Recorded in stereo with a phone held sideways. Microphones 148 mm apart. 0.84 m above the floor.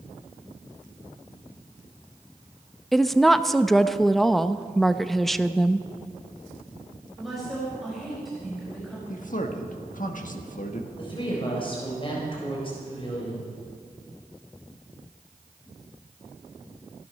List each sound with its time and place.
2.9 s a woman speaking: centre (ahead or behind), 0.5 m
7.2 s a woman speaking: centre (ahead or behind), 5 m
9.1 s a man speaking: 55° left (ahead or behind), 1.4 m
11.0 s a woman speaking: 35° left (ahead or behind), 4 m